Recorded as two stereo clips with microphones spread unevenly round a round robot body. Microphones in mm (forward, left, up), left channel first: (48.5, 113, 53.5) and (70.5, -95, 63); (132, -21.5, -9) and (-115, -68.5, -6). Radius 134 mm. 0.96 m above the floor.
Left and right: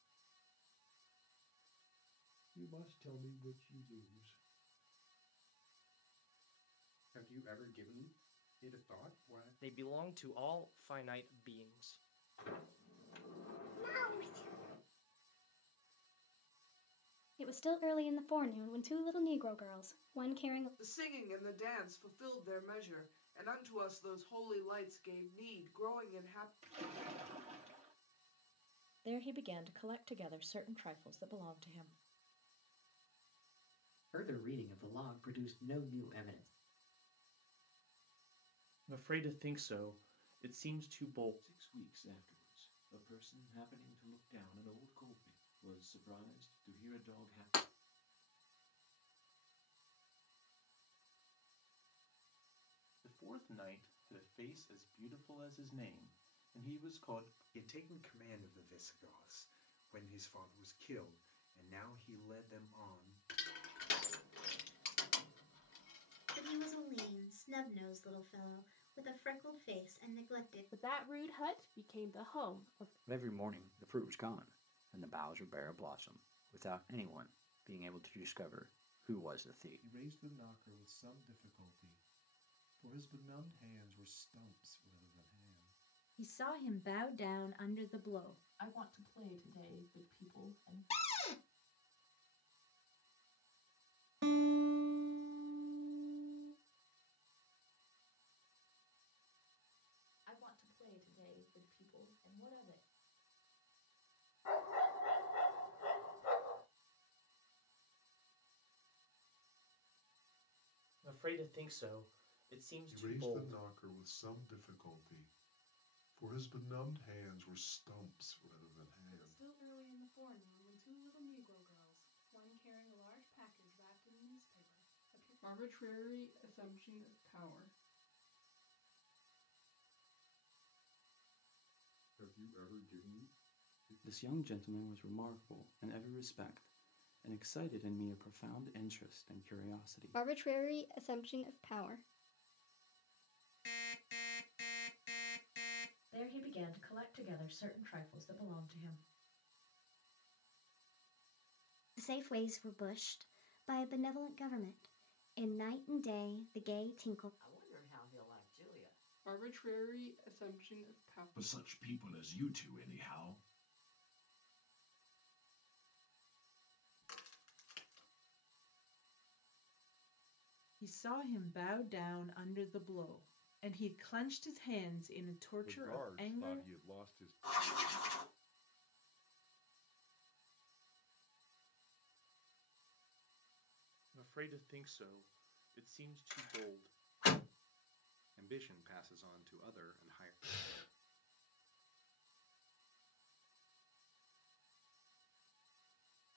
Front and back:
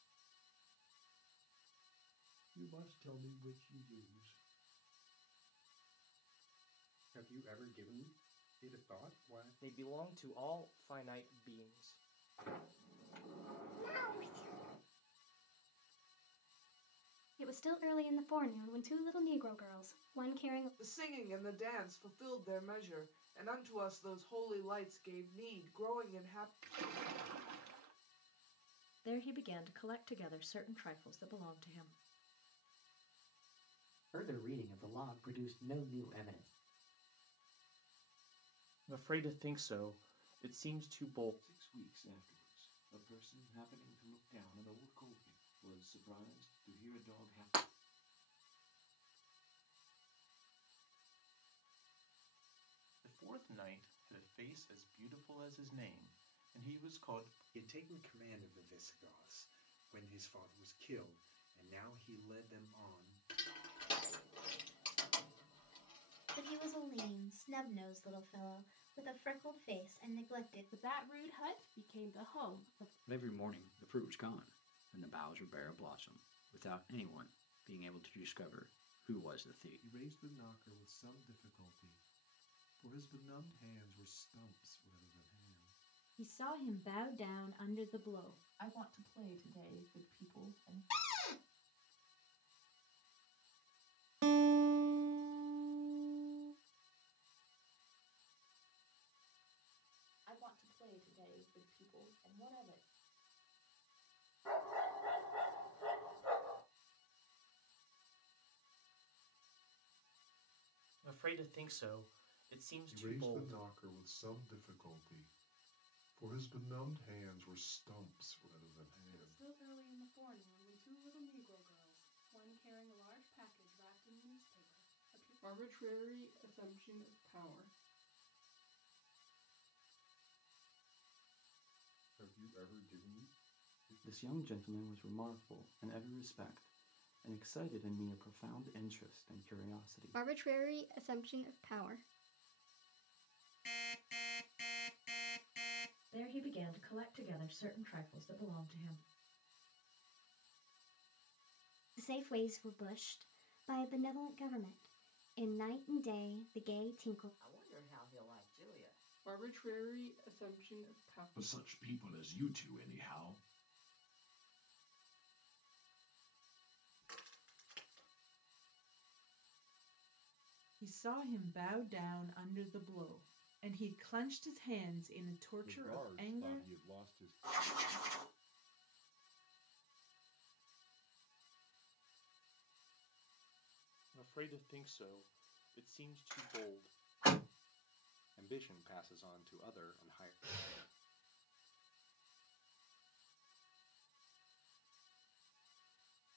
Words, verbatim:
You must tell me which you use. Have you ever given it a thought? Why? They belong to all finite beings. Mouse! It was still early in the forenoon when two little Negro girls, one carrying the singing and the dance fulfilled their measure, and unto us those holy lights gave need, growing in hap. There he began to collect together certain trifles that belonged to him. Further reading of the log produced no new evidence. I'm afraid to think so. It seems too bold. Six weeks afterwards, a person happening to look down an old coal pit was surprised to hear a dog happen. The fourth knight had a face as beautiful as his name, and he was called... He had taken command of the Visigoths when his father was killed, and now he led them on. But he was a lean, snub-nosed little fellow, with a freckled face and neglected... But that rude hut became the home of... But every morning the fruit was gone, and the boughs were bare of blossom, without anyone being able to discover who was the thief. He raised the knocker with some difficulty, for his benumbed hands were stumps rather than hands. He saw him bow down under the blow. I want to play today, good people, and... I want to play today, good people, and what of it? I'm afraid to think so. It seems too bold. He raised the knocker with some difficulty, for his benumbed hands were stumps rather than hands. Still early in the forenoon when two little Negro girls, one carrying a large package wrapped in newspaper, appeared. Arbitrary assumption of power. Have you ever given me? This young gentleman was remarkable in every respect, and excited in me a profound interest and curiosity. Arbitrary assumption of power. There he began to collect together certain trifles that belonged to him. The safe ways were bushed by a benevolent government, and night and day the gay tinkle. I wonder how he'll like Julia. Arbitrary assumption of power. For such people as you two, anyhow. He saw him bow down under the blow, and he clenched his hands in a torture the guards of anger. Thought he had lost his... I'm afraid to think so. It seems too bold. Ambition passes on to other and higher...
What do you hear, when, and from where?
2.5 s a man speaking: 155° left, 1.4 m
7.1 s a man speaking: 105° left, 2 m
9.6 s a man speaking: 85° left, 0.7 m
12.4 s a sliding door: 95° left, 5 m
13.8 s a child speaking: 75° left, 3 m
17.4 s a woman speaking: 35° left, 1.2 m
20.8 s a woman speaking: 100° left, 2.5 m
26.6 s a splash: 150° right, 1.0 m
29.1 s a woman speaking: 20° right, 1.0 m
34.1 s a man speaking: 90° left, 2.5 m
38.9 s a man speaking: 100° right, 0.8 m
41.4 s a man speaking: 80° left, 2 m
47.5 s breaking glass: 105° left, 3.5 m
53.0 s a man speaking: 170° left, 1.5 m
57.5 s a man speaking: 130° left, 2.5 m
63.3 s crushing: 85° left, 3.5 m
66.4 s a woman speaking: 70° left, 4 m
70.7 s a woman speaking: 35° left, 0.9 m
73.1 s a man speaking: 10° right, 0.8 m
79.8 s a man speaking: 40° right, 1.8 m
86.2 s a woman speaking: 75° left, 1.3 m
88.6 s a woman speaking: 90° left, 5.5 m
90.9 s a cupboard door: 35° left, 1.2 m
94.2 s a guitar: 135° right, 0.8 m
100.3 s a woman speaking: 105° left, 5.5 m
104.5 s a dog barking: 95° left, 3 m
111.0 s a man speaking: 155° right, 1.9 m
112.9 s a man speaking: 110° left, 2.5 m
119.1 s a woman speaking: 100° left, 5 m
125.4 s a woman speaking: 110° left, 2.5 m
132.2 s a man speaking: 85° left, 4 m
134.0 s a man speaking: 95° left, 1.1 m
140.1 s a woman speaking: 150° left, 0.6 m
143.7 s an alarm clock: 75° left, 4.5 m
146.1 s a woman speaking: 70° left, 3.5 m
152.0 s a woman speaking: 65° left, 1.2 m
157.4 s a woman speaking: 100° left, 4 m
159.2 s a woman speaking: 85° left, 3 m
161.3 s a man speaking: 100° left, 4.5 m
167.0 s a crack: 105° left, 3 m
170.8 s a woman speaking: 135° left, 1.1 m
175.7 s a man speaking: 160° left, 0.8 m
177.4 s writing: 110° left, 3.5 m
184.1 s a man speaking: 55° right, 1.0 m
186.3 s a rattle: 95° left, 5 m
188.4 s a man speaking: 60° right, 0.9 m
190.4 s breathing: 110° left, 1.6 m